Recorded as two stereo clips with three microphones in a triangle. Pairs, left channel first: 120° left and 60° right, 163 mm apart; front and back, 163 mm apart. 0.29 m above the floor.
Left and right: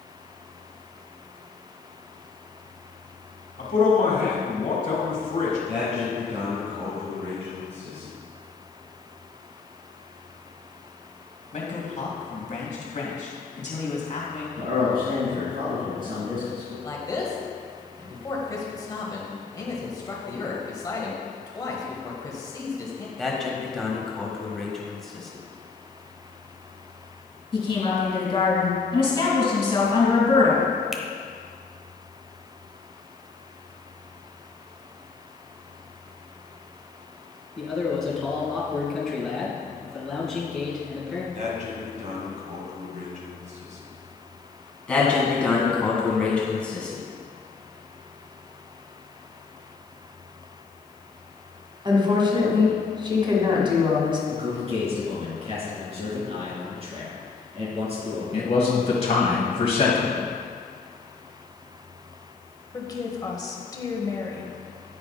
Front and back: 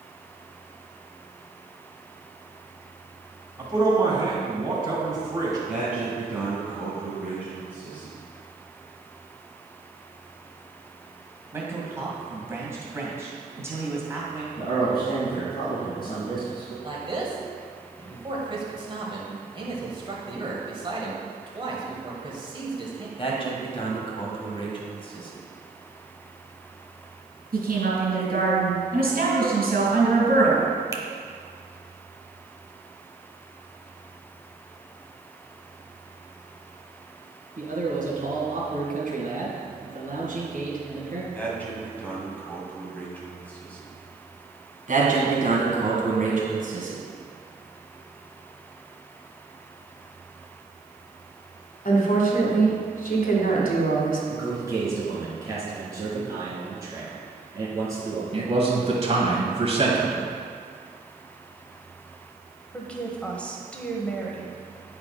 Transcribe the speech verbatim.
I put on my hat and walked up to the fridge. Dad gently donned her coat with a rage and insisted. Red Coat hopped from branch to branch until he was halfway. The Earl standing for Republican some distance. Like this? Before Chris could stop him, Amos had struck the earth beside him twice before Chris seized his hand. Dad gently donned her coat with a rage and insisted. He came out into the garden and established himself under Roberta. The other was a tall, awkward country lad with a lounging gait and apparent. Dad gently donned her coat with a rage and insisted. Dad gently donned her coat with a rage and insisted. Unfortunately, she could not do all this. The group gazed upon him, cast an observant eye on the trail, and at once threw open. It wasn't the time for sentiment. Forgive us, dear Mary.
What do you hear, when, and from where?
3.6 s a man speaking: 120° left, 1.9 m
5.7 s a man speaking: 100° right, 2 m
11.5 s a man speaking: 110° left, 2 m
14.6 s a man speaking: 55° right, 2.5 m
16.8 s a man speaking: 165° left, 1.6 m
23.2 s a man speaking: 30° left, 1.7 m
27.5 s a woman speaking: straight behind, 3 m
30.9 s a finger snap: 145° right, 0.8 m
37.6 s a man speaking: 150° right, 2.5 m
41.3 s a man speaking: 80° right, 2 m
44.9 s a man speaking: 160° right, 2.5 m
51.9 s a woman speaking: 5° right, 1.7 m
54.3 s a man speaking: 110° right, 3 m
58.3 s a man speaking: 150° left, 1.4 m
62.7 s a woman speaking: 75° left, 1.2 m